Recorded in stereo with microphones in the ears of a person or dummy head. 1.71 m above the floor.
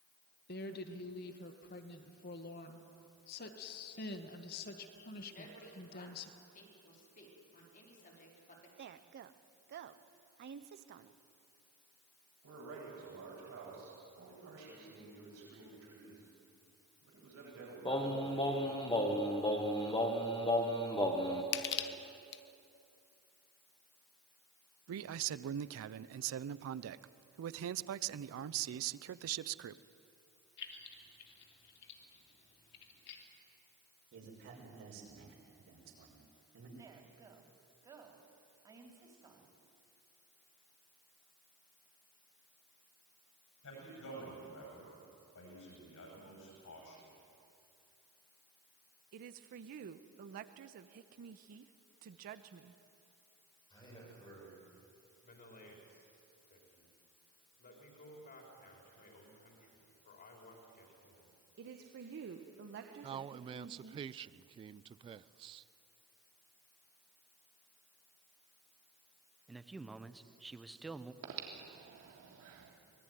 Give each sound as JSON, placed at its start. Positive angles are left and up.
{"t": 0.5, "sound": "a woman speaking", "side_deg": 50, "distance_m": 1.7}
{"t": 5.3, "sound": "a woman speaking", "side_deg": 40, "distance_m": 5.0}
{"t": 8.8, "sound": "a woman speaking", "side_deg": -60, "distance_m": 1.2}
{"t": 12.4, "sound": "a man speaking", "side_deg": -85, "distance_m": 9.5}
{"t": 17.9, "sound": "singing", "side_deg": 20, "distance_m": 1.8}
{"t": 21.5, "sound": "crushing", "side_deg": 55, "distance_m": 1.4}
{"t": 24.9, "sound": "a man speaking", "side_deg": -80, "distance_m": 0.8}
{"t": 30.6, "sound": "keys jangling", "side_deg": 50, "distance_m": 3.0}
{"t": 34.1, "sound": "a man speaking", "side_deg": -65, "distance_m": 5.5}
{"t": 36.8, "sound": "a woman speaking", "side_deg": -20, "distance_m": 3.5}
{"t": 43.6, "sound": "a man speaking", "side_deg": 70, "distance_m": 8.5}
{"t": 49.1, "sound": "a woman speaking", "side_deg": -45, "distance_m": 1.1}
{"t": 53.7, "sound": "a man speaking", "side_deg": 20, "distance_m": 9.5}
{"t": 55.2, "sound": "a man speaking", "side_deg": 45, "distance_m": 4.5}
{"t": 61.6, "sound": "a woman speaking", "side_deg": -65, "distance_m": 1.5}
{"t": 63.0, "sound": "a man speaking", "side_deg": -30, "distance_m": 0.6}
{"t": 69.5, "sound": "a man speaking", "side_deg": 0, "distance_m": 0.9}
{"t": 71.2, "sound": "breathing", "side_deg": -70, "distance_m": 3.5}